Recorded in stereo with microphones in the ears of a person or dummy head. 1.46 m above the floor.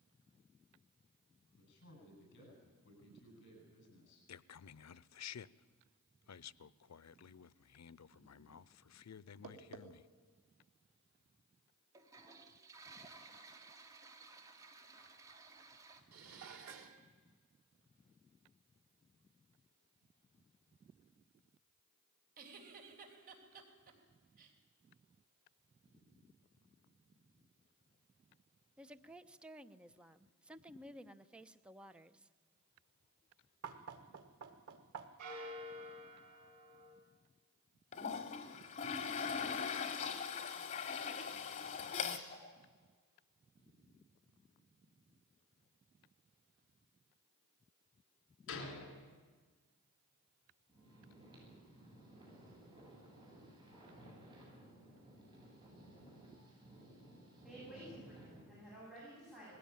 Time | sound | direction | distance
1.6 | a man speaking | 55° left (ahead or behind) | 9.5 m
4.3 | a man speaking | 75° left (ahead or behind) | 0.6 m
9.4 | tapping | 80° right | 3 m
11.9 | a toilet flushing | 20° right (ahead or behind) | 2.5 m
16.1 | dishes clattering | 70° right (ahead or behind) | 2 m
22.4 | a giggle | 50° right (ahead or behind) | 3.5 m
28.8 | a woman speaking | 5° right (ahead or behind) | 0.9 m
33.6 | knocking | 70° right (ahead or behind) | 1.5 m
35.2 | a bell | 65° right (ahead or behind) | 5 m
37.9 | a toilet flushing | 25° left (ahead or behind) | 1.1 m
42.3 | a whoosh | 25° left (ahead or behind) | 6.5 m
48.5 | a door slam | 65° left (ahead or behind) | 3.5 m
50.7 | snoring | 25° right (ahead or behind) | 9.5 m
57.4 | a woman speaking | 5° right (ahead or behind) | 9 m